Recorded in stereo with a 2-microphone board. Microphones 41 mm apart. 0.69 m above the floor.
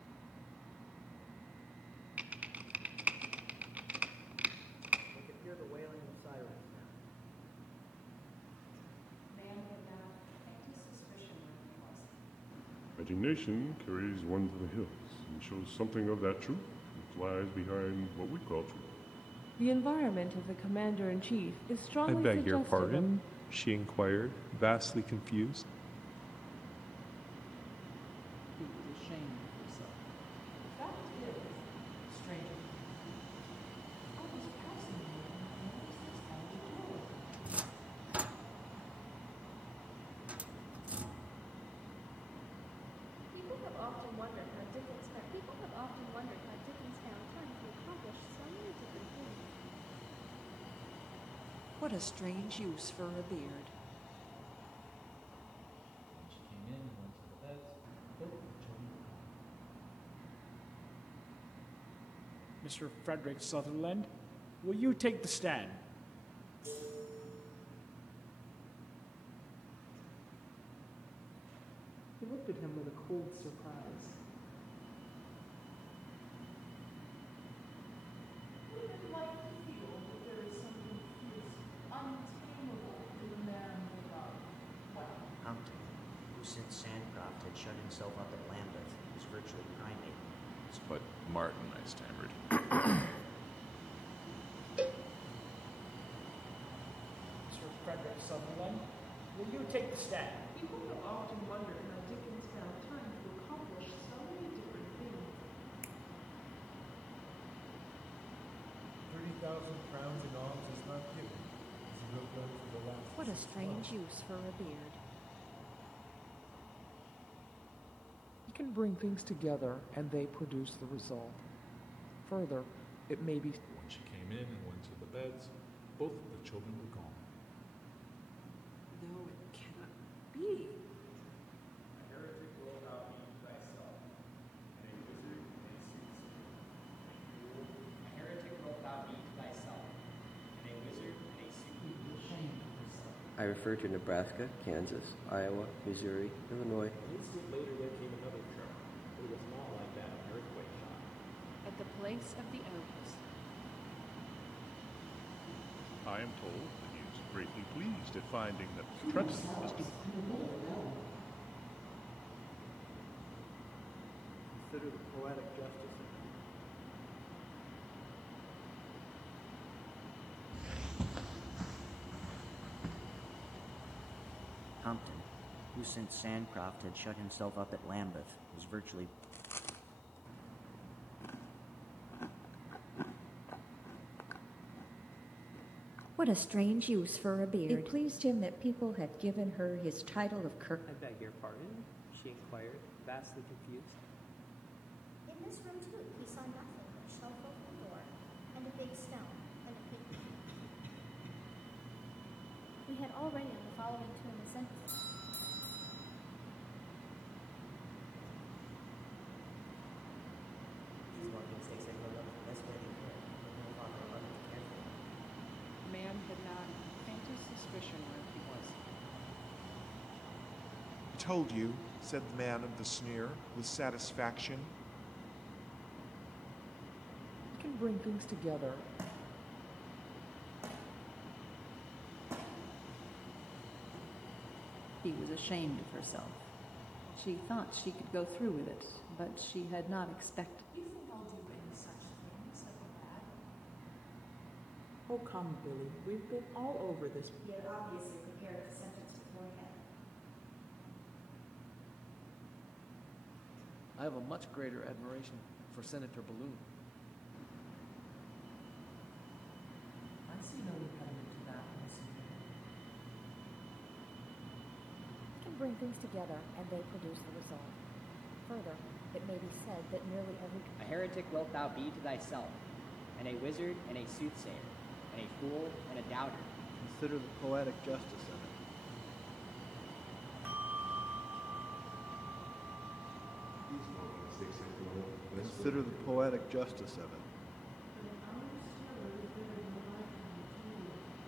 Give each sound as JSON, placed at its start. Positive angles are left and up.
{"t": 2.2, "sound": "typing on a keyboard", "side_deg": -35, "distance_m": 1.1}
{"t": 5.1, "sound": "a man speaking", "side_deg": -55, "distance_m": 3.0}
{"t": 9.3, "sound": "a woman speaking", "side_deg": 80, "distance_m": 6.5}
{"t": 13.0, "sound": "a man speaking", "side_deg": 20, "distance_m": 0.8}
{"t": 19.6, "sound": "a woman speaking", "side_deg": 35, "distance_m": 0.9}
{"t": 22.1, "sound": "a man speaking", "side_deg": 10, "distance_m": 0.6}
{"t": 28.6, "sound": "a woman speaking", "side_deg": -10, "distance_m": 1.4}
{"t": 30.6, "sound": "a woman speaking", "side_deg": 25, "distance_m": 5.5}
{"t": 37.3, "sound": "a cupboard door", "side_deg": -35, "distance_m": 0.5}
{"t": 43.3, "sound": "a woman speaking", "side_deg": -75, "distance_m": 3.5}
{"t": 45.3, "sound": "a woman speaking", "side_deg": -65, "distance_m": 1.7}
{"t": 51.8, "sound": "a woman speaking", "side_deg": 15, "distance_m": 1.0}
{"t": 56.1, "sound": "a man speaking", "side_deg": -25, "distance_m": 3.5}
{"t": 62.6, "sound": "a man speaking", "side_deg": 0, "distance_m": 0.8}
{"t": 66.6, "sound": "a chime", "side_deg": -70, "distance_m": 10.0}
{"t": 72.2, "sound": "a woman speaking", "side_deg": 45, "distance_m": 1.9}
{"t": 78.7, "sound": "a woman speaking", "side_deg": 70, "distance_m": 3.5}
{"t": 85.4, "sound": "a man speaking", "side_deg": -15, "distance_m": 2.5}
{"t": 90.9, "sound": "a man speaking", "side_deg": 10, "distance_m": 0.9}
{"t": 92.5, "sound": "throat clearing", "side_deg": 35, "distance_m": 1.0}
{"t": 94.8, "sound": "a cowbell", "side_deg": -30, "distance_m": 0.7}
{"t": 97.5, "sound": "a man speaking", "side_deg": -35, "distance_m": 3.5}
{"t": 100.5, "sound": "a woman speaking", "side_deg": 35, "distance_m": 7.5}
{"t": 105.8, "sound": "a finger snap", "side_deg": -50, "distance_m": 1.0}
{"t": 109.1, "sound": "a man speaking", "side_deg": -60, "distance_m": 3.0}
{"t": 113.2, "sound": "a woman speaking", "side_deg": -35, "distance_m": 0.7}
{"t": 118.5, "sound": "a woman speaking", "side_deg": 30, "distance_m": 0.6}
{"t": 123.7, "sound": "a man speaking", "side_deg": 0, "distance_m": 2.5}
{"t": 128.9, "sound": "a woman speaking", "side_deg": 15, "distance_m": 1.9}
{"t": 132.0, "sound": "a man speaking", "side_deg": 80, "distance_m": 8.0}
{"t": 138.0, "sound": "a man speaking", "side_deg": 15, "distance_m": 6.0}
{"t": 141.8, "sound": "a woman speaking", "side_deg": 50, "distance_m": 5.0}
{"t": 143.4, "sound": "a man speaking", "side_deg": 40, "distance_m": 1.0}
{"t": 147.0, "sound": "a man speaking", "side_deg": 40, "distance_m": 1.9}
{"t": 151.7, "sound": "a woman speaking", "side_deg": -15, "distance_m": 1.3}
{"t": 156.1, "sound": "a man speaking", "side_deg": 25, "distance_m": 0.6}
{"t": 158.9, "sound": "a woman speaking", "side_deg": 25, "distance_m": 9.5}
{"t": 164.4, "sound": "a man speaking", "side_deg": 50, "distance_m": 2.5}
{"t": 170.5, "sound": "footsteps", "side_deg": -25, "distance_m": 0.7}
{"t": 174.8, "sound": "a man speaking", "side_deg": -55, "distance_m": 0.7}
{"t": 179.2, "sound": "chewing", "side_deg": 70, "distance_m": 0.6}
{"t": 186.2, "sound": "a woman speaking", "side_deg": -40, "distance_m": 0.7}
{"t": 187.7, "sound": "a woman speaking", "side_deg": -25, "distance_m": 1.2}
{"t": 190.9, "sound": "a man speaking", "side_deg": 60, "distance_m": 1.3}
{"t": 195.3, "sound": "a woman speaking", "side_deg": -75, "distance_m": 3.0}
{"t": 200.1, "sound": "a cough", "side_deg": -50, "distance_m": 8.0}
{"t": 202.9, "sound": "a woman speaking", "side_deg": 45, "distance_m": 1.7}
{"t": 204.8, "sound": "a doorbell", "side_deg": 50, "distance_m": 8.0}
{"t": 211.1, "sound": "a man speaking", "side_deg": -65, "distance_m": 3.5}
{"t": 215.8, "sound": "a woman speaking", "side_deg": 30, "distance_m": 1.4}
{"t": 221.1, "sound": "a man speaking", "side_deg": 5, "distance_m": 0.8}
{"t": 227.5, "sound": "a woman speaking", "side_deg": -30, "distance_m": 1.1}
{"t": 229.0, "sound": "a thud", "side_deg": -80, "distance_m": 5.5}
{"t": 235.0, "sound": "a woman speaking", "side_deg": 40, "distance_m": 1.3}
{"t": 240.7, "sound": "a woman speaking", "side_deg": 80, "distance_m": 6.0}
{"t": 245.1, "sound": "a woman speaking", "side_deg": -60, "distance_m": 2.0}
{"t": 247.4, "sound": "a woman speaking", "side_deg": -65, "distance_m": 7.0}
{"t": 254.0, "sound": "a man speaking", "side_deg": 20, "distance_m": 1.0}
{"t": 260.3, "sound": "a woman speaking", "side_deg": 50, "distance_m": 3.5}
{"t": 265.4, "sound": "a woman speaking", "side_deg": -40, "distance_m": 0.9}
{"t": 270.8, "sound": "a man speaking", "side_deg": 20, "distance_m": 0.9}
{"t": 276.6, "sound": "a man speaking", "side_deg": 15, "distance_m": 0.7}
{"t": 280.4, "sound": "a bell", "side_deg": -50, "distance_m": 1.0}
{"t": 283.7, "sound": "a man speaking", "side_deg": -25, "distance_m": 9.0}
{"t": 285.3, "sound": "a man speaking", "side_deg": 0, "distance_m": 0.9}
{"t": 287.9, "sound": "a woman speaking", "side_deg": -50, "distance_m": 7.5}